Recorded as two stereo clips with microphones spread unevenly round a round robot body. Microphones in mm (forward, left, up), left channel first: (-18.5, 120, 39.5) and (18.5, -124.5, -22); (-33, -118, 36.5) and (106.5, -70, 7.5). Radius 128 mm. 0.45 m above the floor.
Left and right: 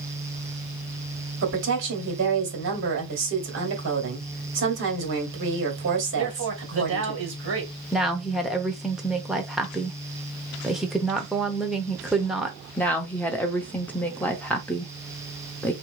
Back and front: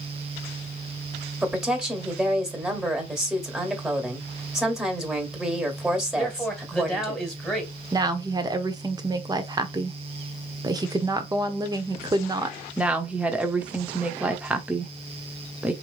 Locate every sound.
1.4 s a woman speaking: 60° right, 1.9 m
6.2 s a man speaking: 70° right, 2.5 m
7.9 s a woman speaking: 10° right, 0.9 m
12.8 s a woman speaking: 10° right, 0.8 m